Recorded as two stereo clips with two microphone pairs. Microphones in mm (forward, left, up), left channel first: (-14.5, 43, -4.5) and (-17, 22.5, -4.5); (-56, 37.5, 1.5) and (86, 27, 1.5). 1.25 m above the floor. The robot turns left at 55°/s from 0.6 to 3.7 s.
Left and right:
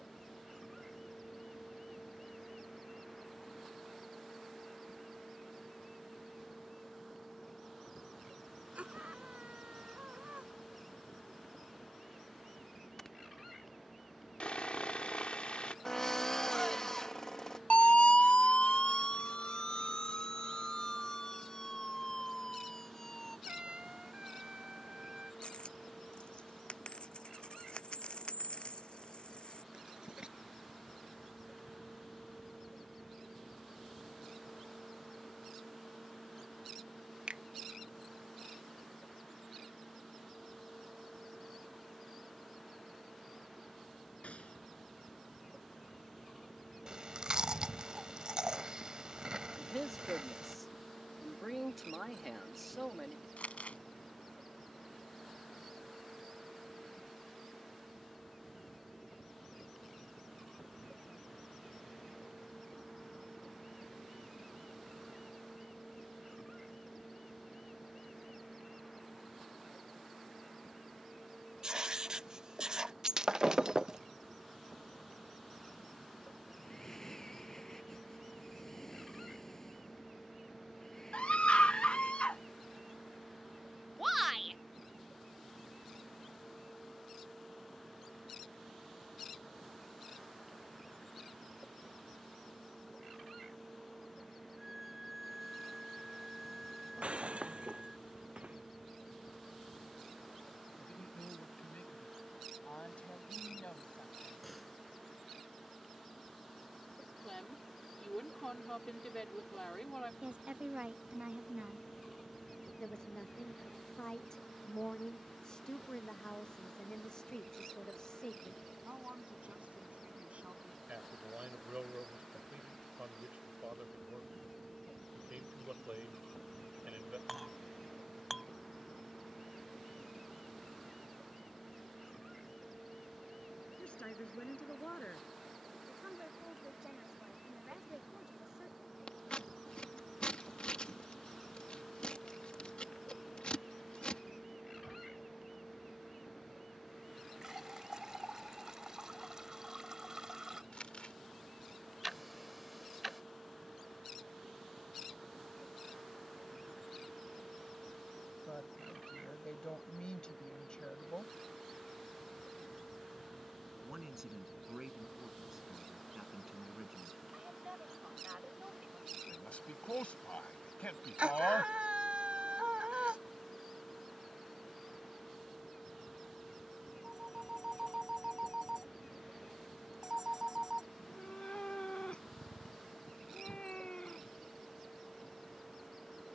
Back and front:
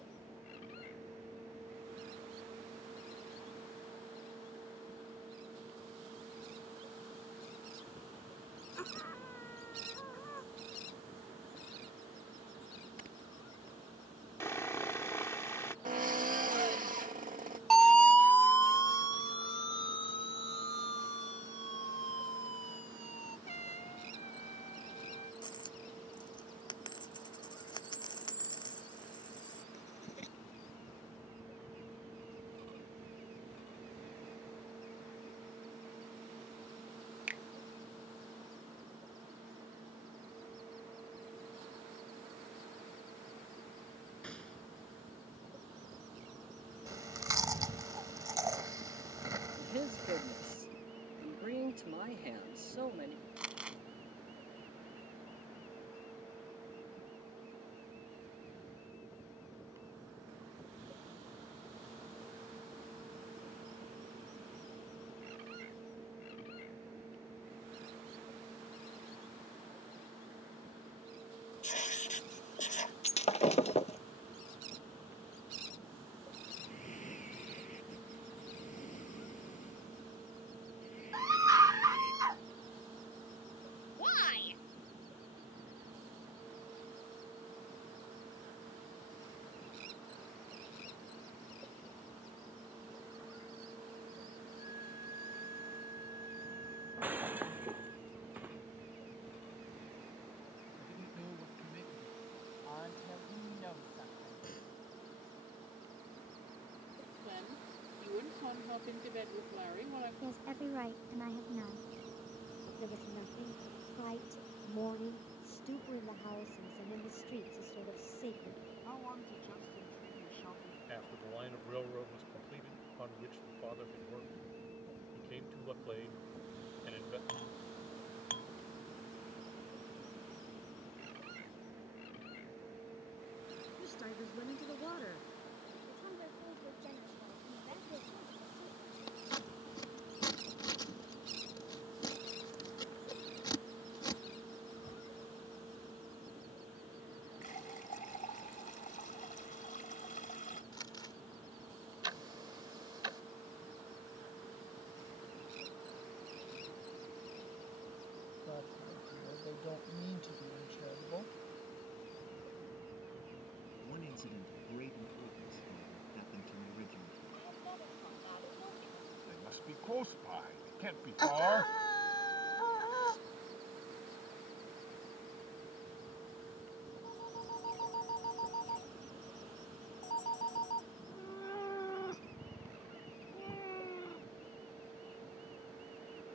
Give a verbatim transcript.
His goodness, and bringing to my hands so many. Until you know something. Clem, you and Con hop into bed with Larry while I... He has every right, and I have none. There was nothing fight, mourning, stupor in the houses, and in the streets a sort of sacred... How long till Justin Treaty shall be? After the line of railroad was completed, upon which the father had worked, he came to Laclede and invested... This divers went into the water. The tumbler filled with Jenna's life, and the rapido filled with a certain... But, my dear, they don't mean to be uncharitable. One incident of great importance, however, happened to my regiment here. I have never thought that, but nobody must be... They must be close by. They can't be far.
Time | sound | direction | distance
8.8 | a scream | 110° right | ?
13.0 | snoring | 10° left | ?
14.4 | sawing | 105° left | ?
15.8 | a drill | 15° left | ?
17.7 | a siren | 90° left | ?
23.5 | a trumpet | 145° right | ?
25.4 | a dropped coin | 115° left | ?
29.7 | writing | 150° right | ?
37.3 | a finger snap | 80° right | ?
44.2 | a gunshot | 90° left | ?
46.9 | chewing | 65° right | ?
49.6 | a man speaking | 10° right | ?
53.4 | crumpling | 80° left | ?
71.6 | writing | 160° right | ?
73.0 | breaking glass | 155° right | ?
76.5 | breathing | 145° left | ?
81.1 | a scream | 60° left | ?
84.0 | a shout | 170° left | ?
94.6 | a violin | 175° right | ?
97.0 | breaking glass | 80° right | ?
100.8 | a man speaking | 75° left | ?
102.7 | a woman speaking | 95° left | ?
104.4 | a door slam | 170° left | ?
107.2 | a woman speaking | 10° left | ?
110.2 | a woman speaking | 75° right | ?
112.8 | a woman speaking | 130° left | ?
118.8 | a woman speaking | 105° right | ?
120.9 | a man speaking | 90° right | ?
127.3 | a clink | 165° left | ?
133.8 | a woman speaking | 110° left | ?
135.9 | a woman speaking | 45° right | ?
139.1 | scissors | 115° left | ?
144.8 | a whoosh | 140° left | ?
147.4 | a running tap | 160° right | ?
150.7 | crumpling | 115° left | ?
152.0 | ticking | 25° right | ?
158.5 | a woman speaking | 125° left | ?
163.8 | a man speaking | 175° right | ?
167.3 | a woman speaking | 140° right | ?
169.3 | a man speaking | 75° left | ?
171.2 | a scream | 125° right | ?
177.0 | a phone ringing | 165° right | ?
180.9 | a cat meowing | 110° left | ?